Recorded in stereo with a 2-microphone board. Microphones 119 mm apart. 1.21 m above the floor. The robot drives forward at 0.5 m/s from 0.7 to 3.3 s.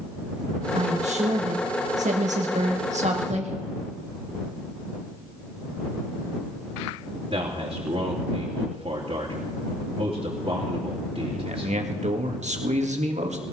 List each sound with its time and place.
0.8 s a woman speaking: 65° right (ahead or behind), 1.6 m
7.3 s a man speaking: 50° right (ahead or behind), 3 m
11.3 s a man speaking: 75° right (ahead or behind), 2.0 m